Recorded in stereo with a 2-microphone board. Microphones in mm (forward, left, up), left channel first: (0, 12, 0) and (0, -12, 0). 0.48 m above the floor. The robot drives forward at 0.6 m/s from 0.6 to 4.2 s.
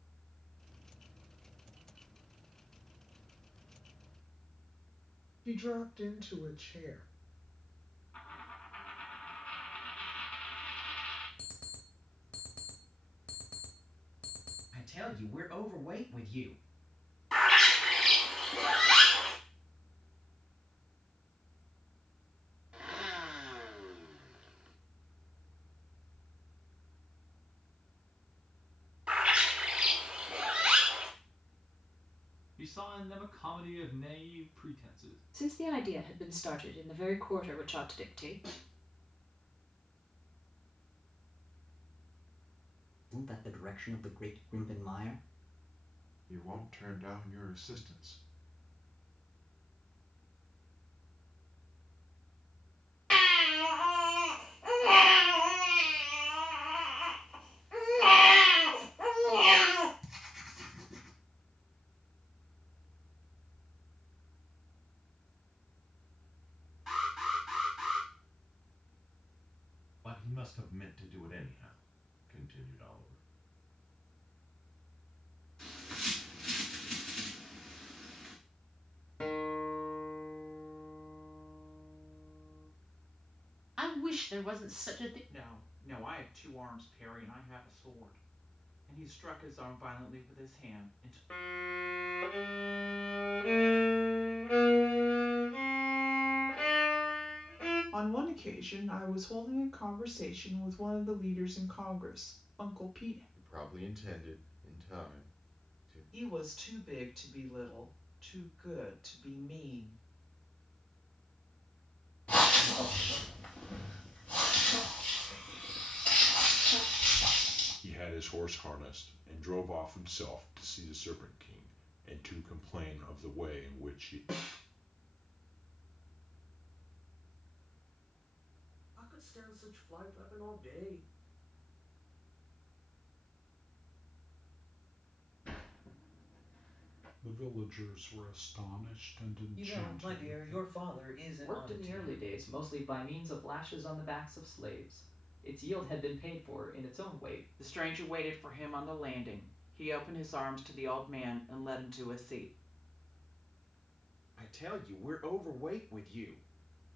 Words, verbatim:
He dropped into a chair. I tell you, we're overweight with you. He saw in them a comedy of naive pretenses. Since the idea had been started in the very quarter which ought to dictate. Isn't that the direction of the great Grimpen Mire? He won't turn down your assistance. But he must have meant to do it anyhow, continued Oliver. I wish there wasn't such a thing. No, no, I have two arms, Perry, and I have a sword. And he struck his arm violently with his hand. Into On one occasion, I was holding a conversation with one of the leaders in Congress, Uncle Pete. He probably intended, in time, to... He was too big to be little, too good to be mean. He had his horse harnessed and drove off himself to see the Serpent King and to complain of the way in which he... I could stand such fly flapping all day. The villagers were astonished and enchanted. You know, my dear, your father is an Worked in the early days mostly by means of lashes on the backs of slaves. Its yield had been paid for in its own way. The stranger waited for him on the landing. He opened his arms to the old man and led him to a seat. I tell you, we're overweight with you.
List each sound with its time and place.
5.5 s a woman speaking: 10° left (ahead or behind), 1.1 m
8.1 s a dropped coin: 75° left (ahead or behind), 0.8 m
11.4 s an alarm clock: 65° left (ahead or behind), 0.7 m
14.7 s a man speaking: 20° right (ahead or behind), 3 m
17.3 s a bird: 15° left (ahead or behind), 0.8 m
22.7 s a blender: 45° right (ahead or behind), 0.6 m
29.1 s a bird: 50° right (ahead or behind), 0.5 m
32.6 s a man speaking: 15° right (ahead or behind), 3 m
35.3 s a woman speaking: 30° left (ahead or behind), 1.4 m
38.4 s a snare drum: 15° left (ahead or behind), 1.6 m
43.1 s a man speaking: 35° left (ahead or behind), 0.9 m
46.3 s a man speaking: 10° right (ahead or behind), 1.1 m
53.1 s a baby crying: 30° left (ahead or behind), 1.9 m
60.0 s writing: 5° right (ahead or behind), 1.1 m
66.9 s an alarm: 5° left (ahead or behind), 2.5 m
70.0 s a man speaking: 30° left (ahead or behind), 2.5 m
75.6 s a bird: 15° left (ahead or behind), 2 m
79.2 s a guitar: 50° left (ahead or behind), 0.8 m
83.8 s a woman speaking: 25° right (ahead or behind), 0.9 m
85.3 s a woman speaking: 15° left (ahead or behind), 1.8 m
91.3 s a violin: 50° left (ahead or behind), 1.0 m
97.9 s a woman speaking: centre (ahead or behind), 1.3 m
103.4 s a man speaking: 5° right (ahead or behind), 1.1 m
106.1 s a woman speaking: 5° left (ahead or behind), 2.5 m
112.3 s breathing: 75° left (ahead or behind), 1.9 m
117.8 s a man speaking: centre (ahead or behind), 0.7 m
124.3 s a snare drum: 5° right (ahead or behind), 1.5 m
129.0 s a man speaking: centre (ahead or behind), 2.5 m
135.4 s a sliding door: 65° left (ahead or behind), 1.3 m
137.2 s a man speaking: 25° right (ahead or behind), 0.8 m
139.6 s a man speaking: 5° left (ahead or behind), 2.5 m
141.4 s a man speaking: 65° left (ahead or behind), 1.6 m
147.6 s a woman speaking: 15° left (ahead or behind), 1.0 m
154.4 s a man speaking: 10° left (ahead or behind), 0.8 m